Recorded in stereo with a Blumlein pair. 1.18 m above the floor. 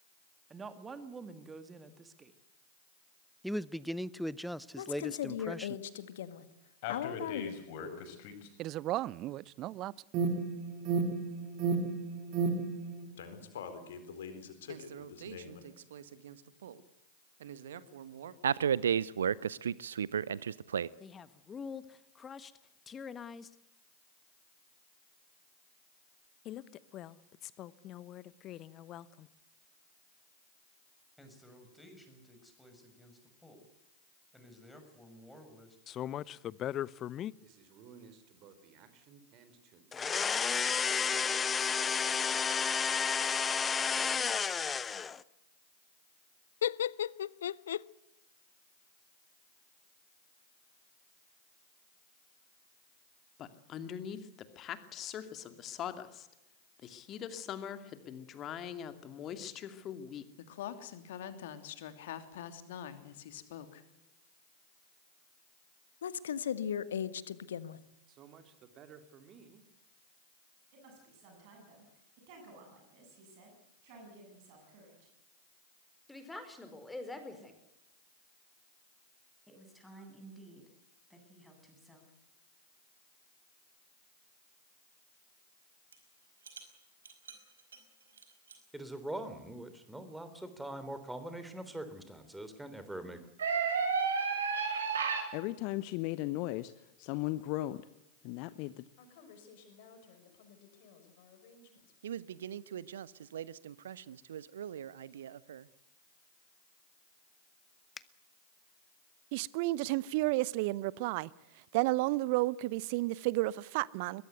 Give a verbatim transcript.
and not one woman goes in at this gate. He was beginning to adjust his Let's latest impression. Your age to begin with. After a day's work, a street... It is a wrong which no lapse... Diane's father gave the ladies a ticket with his name. Hence, the rotation takes place against the pole, and is therefore more... After a day's work, a street sweeper enters the play. They have ruled, crushed, tyrannized. He looked at Will, but spoke no word of greeting or welcome. Hence, the rotation takes place against the pole, and is therefore more or less... So much the better for me. This is ruinous to both the action and to... But underneath the packed surface of the sawdust, the heat of summer had been drying out the moisture for weeks. The clocks in Carentan struck half past nine as he spoke. Let's consider your age to begin with. So much the better for me. It must be some time, though. It can't go on like this, he said, trying to give himself courage. To be fashionable is everything. It was time, indeed, that he helped himself. It is a wrong which no lapse of time or combination of circumstances can ever make. Every time she made a noise, someone groaned, and that made the... Our conversation now turned upon the details of our arrangements. He was beginning to adjust his latest impressions to his earlier idea of her. He screamed at him furiously in reply. Then along the road could be seen the figure of a fat man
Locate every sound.
0.5 s a woman speaking: 20° right, 2 m
3.4 s a man speaking: straight ahead, 0.8 m
4.8 s a woman speaking: 60° left, 2.5 m
6.8 s a man speaking: 50° left, 6.5 m
8.6 s a man speaking: 35° right, 0.7 m
10.1 s an alarm: 40° right, 4 m
13.2 s a man speaking: 60° left, 4.5 m
14.7 s a man speaking: 60° right, 1.7 m
18.4 s a man speaking: 65° right, 0.5 m
21.0 s a man speaking: 20° left, 1.4 m
26.4 s a woman speaking: 35° left, 1.2 m
31.2 s a man speaking: 5° left, 6.5 m
35.9 s a man speaking: 30° left, 0.7 m
37.4 s a man speaking: 40° right, 4 m
39.9 s a blender: 15° left, 0.8 m
46.6 s laughter: 65° left, 0.7 m
53.4 s a woman speaking: 30° left, 2.5 m
60.4 s a woman speaking: 55° left, 3 m
66.0 s a woman speaking: 65° left, 1.5 m
68.1 s a man speaking: 35° right, 3 m
70.7 s a woman speaking: 45° right, 8 m
76.1 s a woman speaking: 5° left, 5 m
79.5 s a woman speaking: straight ahead, 8.5 m
85.9 s a rattle: 65° right, 5 m
88.7 s a man speaking: 5° right, 3.5 m
93.4 s a scream: 65° right, 7 m
95.3 s a woman speaking: 45° left, 0.9 m
99.0 s a woman speaking: 50° left, 6 m
102.0 s a man speaking: 60° right, 0.9 m
108.0 s a finger snap: 10° left, 0.9 m
109.3 s a woman speaking: 50° right, 0.7 m